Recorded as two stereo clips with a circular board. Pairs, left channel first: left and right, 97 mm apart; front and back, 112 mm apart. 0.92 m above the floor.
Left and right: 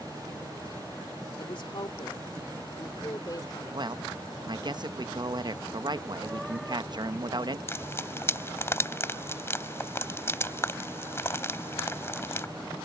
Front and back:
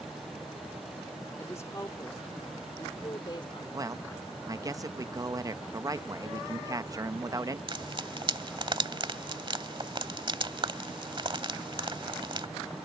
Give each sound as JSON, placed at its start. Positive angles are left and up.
{"t": 1.4, "sound": "a woman speaking", "azimuth_deg": 65}
{"t": 3.7, "sound": "a man speaking", "azimuth_deg": -125}
{"t": 7.7, "sound": "frying", "azimuth_deg": 150}